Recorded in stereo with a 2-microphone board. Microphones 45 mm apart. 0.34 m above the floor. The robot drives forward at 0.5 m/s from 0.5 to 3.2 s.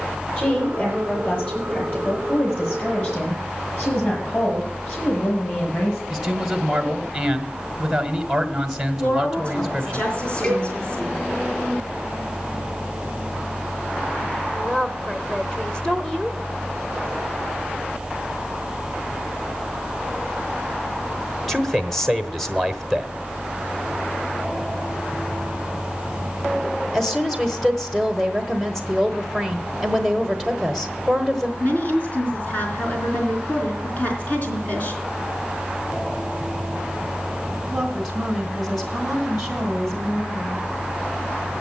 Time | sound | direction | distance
0.4 | a woman speaking | 40° left (ahead or behind) | 8 m
6.1 | a man speaking | 5° right (ahead or behind) | 1.3 m
9.0 | a woman speaking | 25° left (ahead or behind) | 3.5 m
10.4 | a cowbell | 35° left (ahead or behind) | 5 m
14.5 | a woman speaking | 20° left (ahead or behind) | 0.9 m
21.5 | a man speaking | 5° left (ahead or behind) | 1.1 m
26.9 | a woman speaking | 5° left (ahead or behind) | 1.0 m
31.6 | a woman speaking | 40° left (ahead or behind) | 3.5 m
37.7 | a woman speaking | centre (ahead or behind) | 3 m